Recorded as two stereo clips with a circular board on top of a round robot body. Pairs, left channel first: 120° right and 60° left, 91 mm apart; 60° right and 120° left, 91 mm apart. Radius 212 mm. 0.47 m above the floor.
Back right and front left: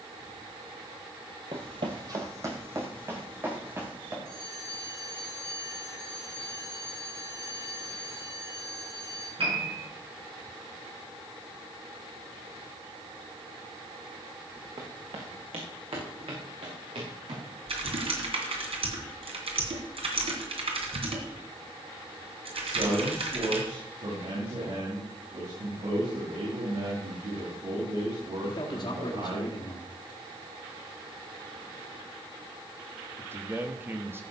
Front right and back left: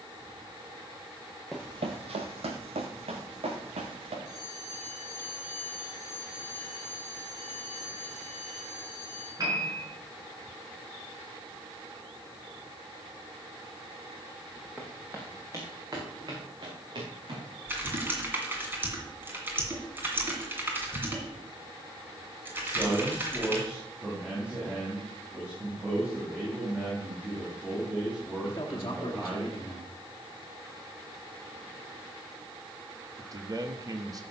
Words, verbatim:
Driving Force from End to End was composed of able men who do their full day's work and are idle. It again came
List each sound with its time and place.
1.5 s running footsteps: 25° left, 0.5 m; by 4.2 s 130° left, 3.5 m
4.2 s a bell: 75° left, 7 m
9.4 s a piano: 65° left, 5.5 m
14.8 s footsteps: 45° left, 3.5 m; by 17.4 s 85° left, 5 m
17.7 s typing on a keyboard: 50° left, 2.5 m
22.6 s a man speaking: 40° left, 4.5 m
28.4 s a man speaking: 110° right, 2 m
33.2 s a man speaking: 115° left, 1.7 m